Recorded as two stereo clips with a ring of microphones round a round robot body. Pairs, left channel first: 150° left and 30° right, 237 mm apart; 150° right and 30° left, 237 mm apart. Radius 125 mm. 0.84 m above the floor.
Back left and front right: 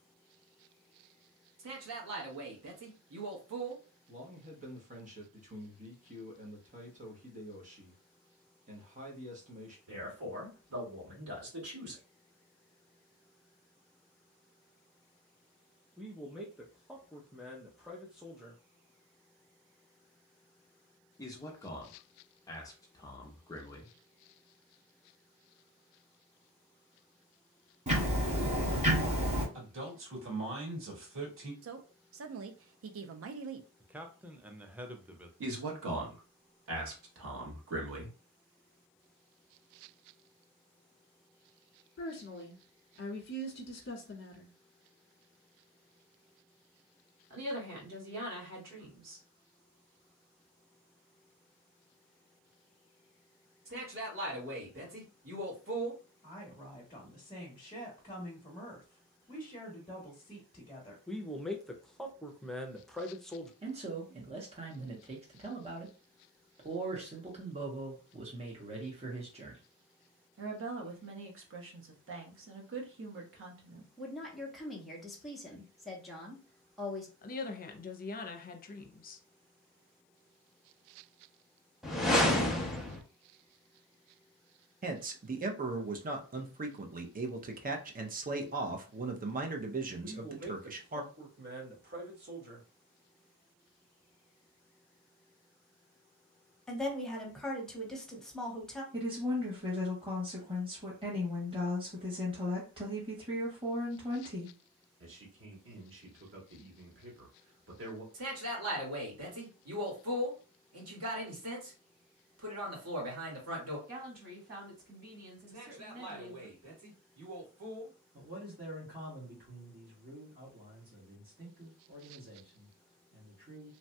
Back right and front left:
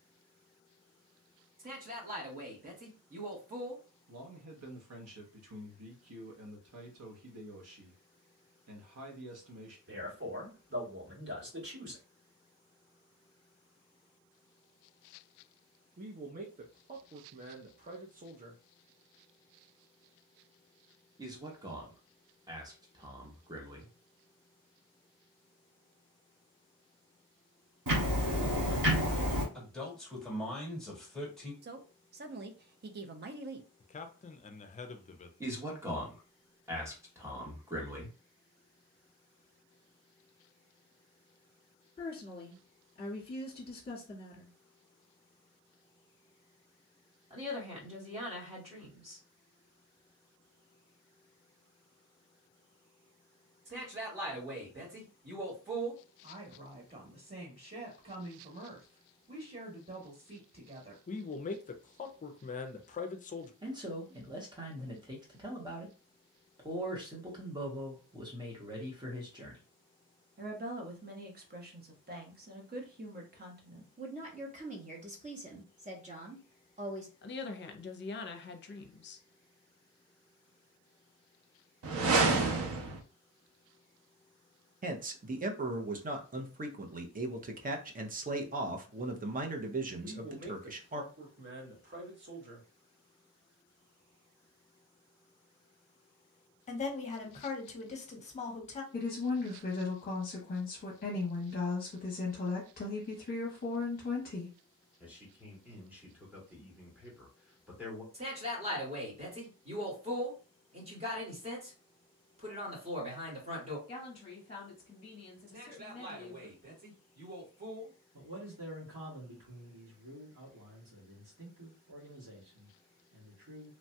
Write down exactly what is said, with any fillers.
Snatch that light away, Betsy, you old fool! Long had been the friendship between Rikyū and the Taito Hideyoshi, and high the estimation. Therefore, the woman does the choosing. We will make the Clockwork Man the private soldier. Is what gone? Asked Tom grimly. Adults with the minds of thirteen... So, suddenly, he gave a mighty leap. The captain and the head of the village. Is what gone? Asked Tom grimly. Personally, I refuse to discuss the matter. On the other hand, Josiana had dreams. Snatch that light away, Betsy, you old fool! I arrived on the same ship coming from Earth. We shared a double seat together. We will make the Clockwork Man the private soldier. And so, in less time than it takes to tell about it, poor simpleton Bobo was made ready for his journey. Arabella, with many expressions of thanks and a good-humored countenance. Would not your coming here displease him, said John. Always. On the other hand, Josiana had dreams. Hence, the Emperor was not unfrequently able to catch and slay off one of the minor divisions of the Turkish army. Clockwork Man, the private soldier. And then we had him carted to a distant small hotel. It is wonderfully little consequence what anyone does with his intellect till he be three or four and twenty. As she came in, she took up the evening paper, but there was... Snatch that light away, Betsy, you old fool! Ain't you got any sense? Put it on the floor behind the front door. Gallantry found its convenience in a certain that light away, Betsy, you old fool! But what is there in common between these rude outlines of instinctive organization and the true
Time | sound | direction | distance
1.6 | a man speaking | 25° right | 1.2 m
4.1 | a man speaking | 25° left | 0.9 m
9.9 | a man speaking | 15° right | 2 m
16.0 | a man speaking | 55° left | 0.6 m
21.2 | a man speaking | 90° left | 0.7 m
27.9 | ticking | 30° left | 1.3 m
29.6 | a man speaking | 65° right | 1.4 m
31.6 | a woman speaking | 15° right | 0.6 m
33.8 | a man speaking | 110° right | 0.5 m
35.4 | a man speaking | 50° right | 1.0 m
42.0 | a woman speaking | 155° left | 1.1 m
47.3 | a woman speaking | 35° right | 1.8 m
53.6 | a man speaking | 5° right | 2.0 m
56.2 | a woman speaking | 85° left | 1.1 m
61.1 | a man speaking | 125° right | 0.5 m
63.6 | a man speaking | 20° right | 0.8 m
70.4 | a woman speaking | 15° right | 1.0 m
74.0 | a woman speaking | 60° left | 0.9 m
77.2 | a woman speaking | 170° right | 0.6 m
81.8 | a whoosh | 60° left | 0.6 m
84.8 | a man speaking | straight ahead | 0.6 m
90.0 | a man speaking | 5° left | 1.2 m
96.7 | a woman speaking | 125° right | 0.9 m
98.9 | a woman speaking | 100° right | 1.0 m
105.0 | a man speaking | 55° right | 1.4 m
108.1 | a man speaking | 35° right | 1.7 m
113.9 | a woman speaking | 85° right | 1.5 m
115.5 | a man speaking | 25° right | 2 m
118.1 | a man speaking | 25° left | 1.5 m